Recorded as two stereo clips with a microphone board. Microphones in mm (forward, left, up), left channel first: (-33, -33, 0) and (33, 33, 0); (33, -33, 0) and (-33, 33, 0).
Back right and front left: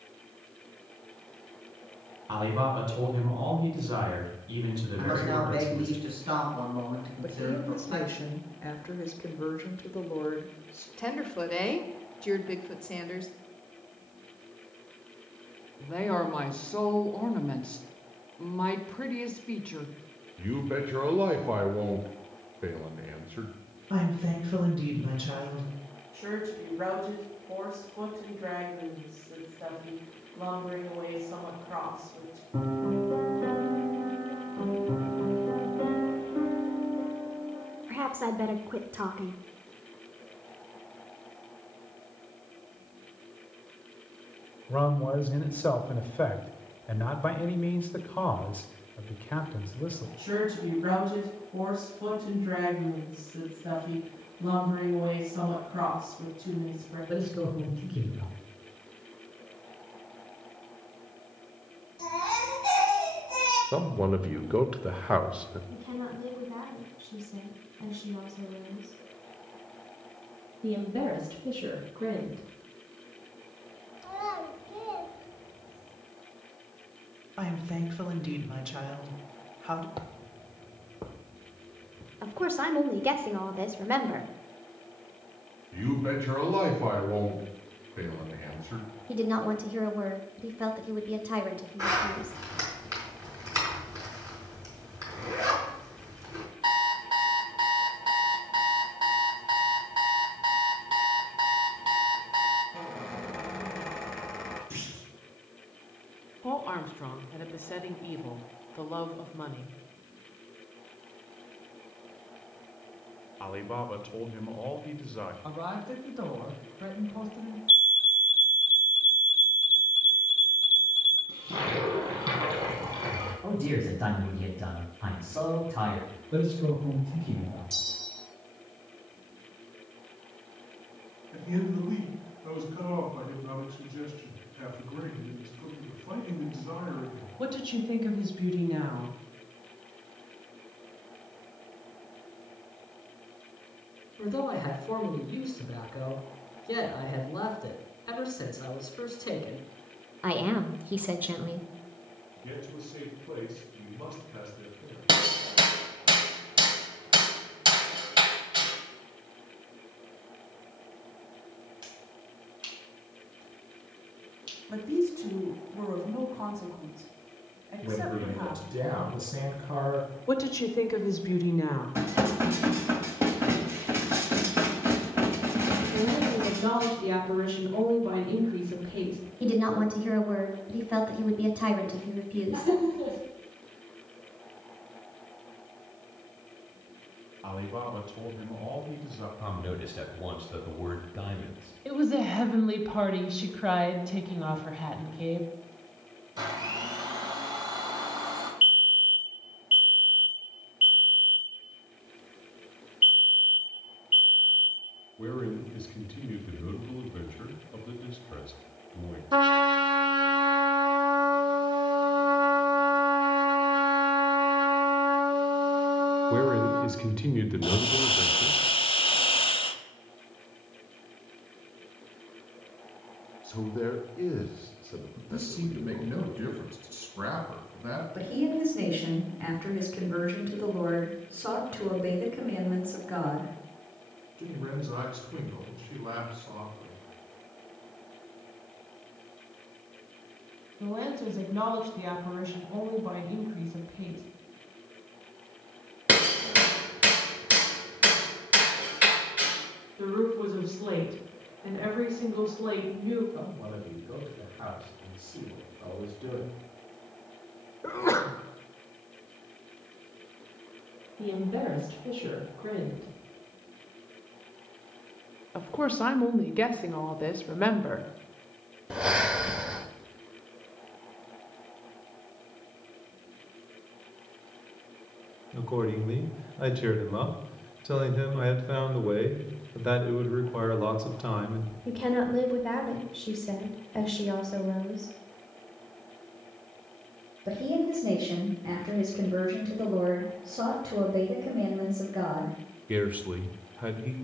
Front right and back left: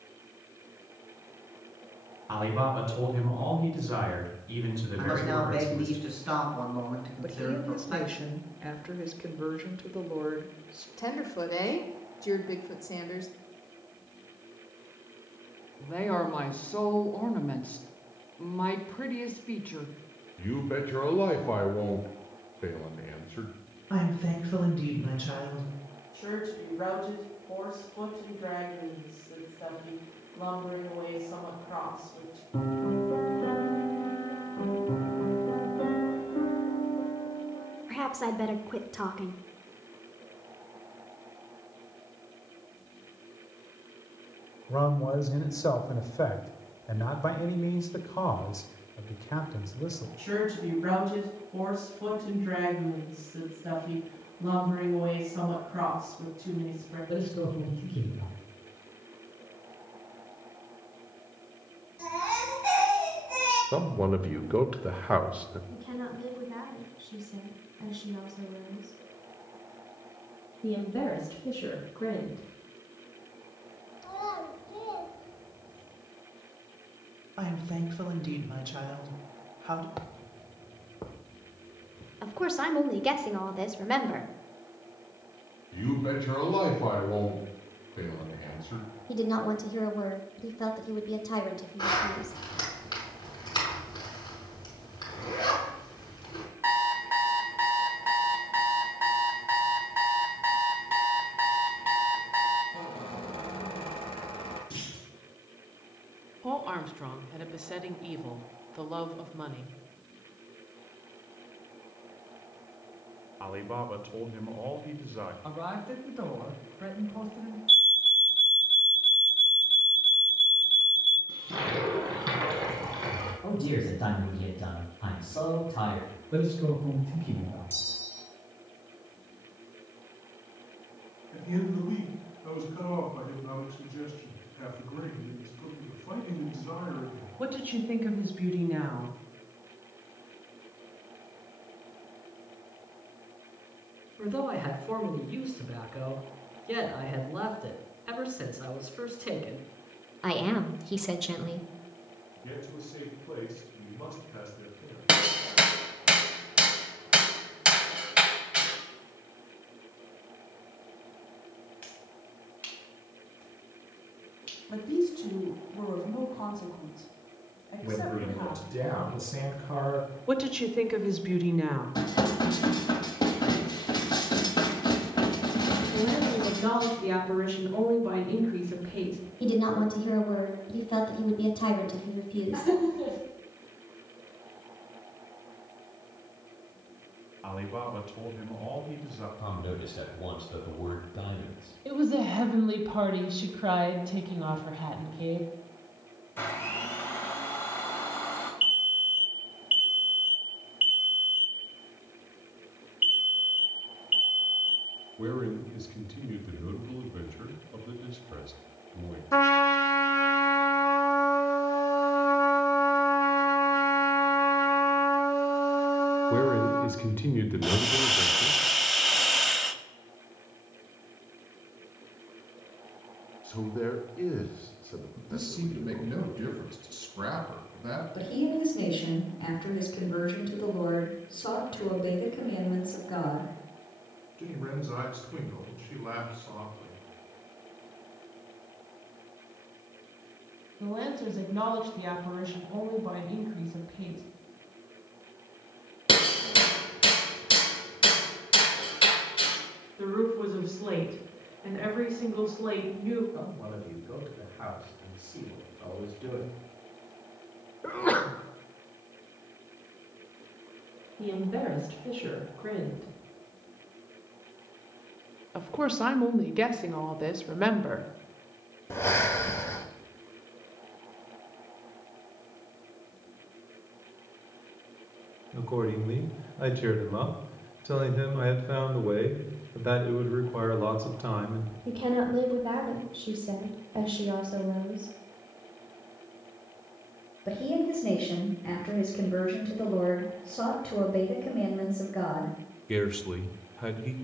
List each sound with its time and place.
2.3 s a man speaking: 80° left, 3.5 m
5.0 s a man speaking: 55° left, 4 m
7.2 s a woman speaking: 160° right, 1.3 m
11.0 s a woman speaking: 60° right, 1.1 m
15.8 s a woman speaking: 80° right, 1.1 m
20.4 s a man speaking: straight ahead, 0.9 m
23.9 s a woman speaking: 30° left, 5 m
26.1 s a woman speaking: 5° right, 2.5 m
32.5 s a piano: 5° right, 3 m
37.9 s a woman speaking: 45° left, 0.8 m
44.7 s a man speaking: 70° right, 1.2 m
50.2 s a woman speaking: 75° left, 5.5 m
57.1 s a man speaking: 35° right, 4 m
62.0 s a baby crying: 65° left, 4 m
63.7 s a man speaking: 95° left, 0.8 m
65.7 s a woman speaking: 90° left, 3.5 m
70.6 s a woman speaking: 10° left, 4 m
74.0 s a child speaking: 35° right, 1.1 m
77.4 s a woman speaking: 120° left, 1.7 m
80.0 s footsteps: 50° left, 1.0 m; by 82.1 s 15° right, 2.5 m
82.2 s a woman speaking: 60° left, 1.0 m
85.7 s a man speaking: 10° right, 3 m
89.1 s a woman speaking: 20° right, 1.2 m
91.8 s a zipper: 5° right, 4 m
96.6 s an alarm clock: 70° left, 1.4 m
102.7 s a squeak: 50° right, 2 m
104.7 s a clunk: 20° right, 3 m
106.4 s a woman speaking: 155° right, 0.9 m
113.4 s a man speaking: 160° left, 0.9 m
115.4 s a man speaking: 60° left, 2 m
117.7 s a fire alarm: 50° left, 1.9 m
121.3 s a toilet flushing: 90° left, 3.5 m
123.4 s a man speaking: 20° right, 2.5 m
126.3 s a man speaking: 65° left, 5.5 m
127.7 s a bell: 65° right, 1.4 m
131.3 s a man speaking: 15° left, 4.5 m
137.4 s a woman speaking: 65° left, 1.9 m
144.2 s a man speaking: 165° right, 1.8 m
150.2 s a woman speaking: 55° left, 0.9 m
152.4 s a man speaking: 15° left, 3.5 m
155.1 s hammering: 60° left, 1.3 m
161.8 s a finger snap: 25° left, 2.5 m
164.7 s a woman speaking: 10° right, 2.5 m
167.8 s a man speaking: 80° left, 4.5 m
170.3 s a woman speaking: 150° right, 1.1 m
171.9 s dishes clattering: 15° right, 1.5 m
175.9 s a woman speaking: 70° left, 3.5 m
179.4 s a woman speaking: 30° right, 2.5 m
182.5 s laughter: 50° left, 5.5 m
187.4 s a man speaking: 50° left, 2.5 m
189.4 s a man speaking: 35° right, 2.5 m
191.8 s a woman speaking: 125° left, 1.7 m
196.4 s a blender: 15° left, 1.8 m
198.6 s a fire alarm: 85° left, 1.9 m
205.2 s a man speaking: 150° left, 1.3 m
209.3 s a trumpet: 10° left, 1.2 m
216.3 s a man speaking: 70° right, 1.1 m
217.6 s a hiss: 135° right, 0.6 m
223.4 s a man speaking: 100° right, 1.0 m
225.2 s a man speaking: 105° left, 2.5 m
228.1 s a woman speaking: 20° right, 3 m
234.4 s a man speaking: 70° left, 4 m
240.8 s a woman speaking: 95° left, 2.5 m
246.1 s hammering: 30° right, 2.5 m
250.0 s a woman speaking: 75° left, 4 m
253.3 s a man speaking: 65° left, 4 m
257.8 s a sneeze: 105° right, 0.9 m
261.2 s a woman speaking: 60° left, 5 m
265.6 s a woman speaking: 165° right, 0.8 m
268.9 s breathing: 25° right, 0.9 m
275.5 s a man speaking: 110° left, 1.3 m
281.9 s a woman speaking: 130° left, 1.6 m
287.4 s a woman speaking: 30° left, 1.9 m
292.9 s a man speaking: 30° left, 0.9 m